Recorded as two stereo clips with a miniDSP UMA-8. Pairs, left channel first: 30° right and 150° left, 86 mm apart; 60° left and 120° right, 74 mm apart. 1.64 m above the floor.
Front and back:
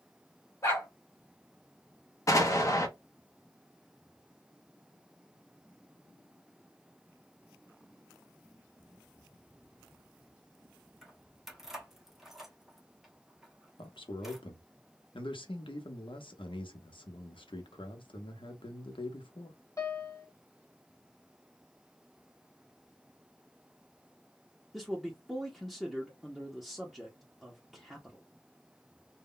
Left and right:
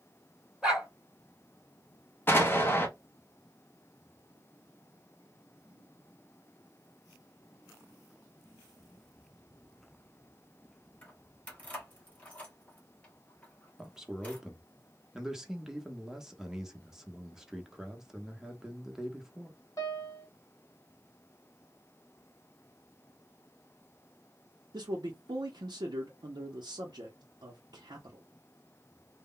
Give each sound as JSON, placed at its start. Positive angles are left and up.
{"t": 0.6, "sound": "a dog barking", "azimuth_deg": -45, "distance_m": 1.3}
{"t": 2.3, "sound": "an explosion", "azimuth_deg": 10, "distance_m": 0.5}
{"t": 11.0, "sound": "keys jangling", "azimuth_deg": 70, "distance_m": 0.8}
{"t": 13.8, "sound": "a man speaking", "azimuth_deg": -40, "distance_m": 0.7}
{"t": 19.8, "sound": "a piano", "azimuth_deg": 20, "distance_m": 0.7}
{"t": 24.7, "sound": "a man speaking", "azimuth_deg": -125, "distance_m": 0.5}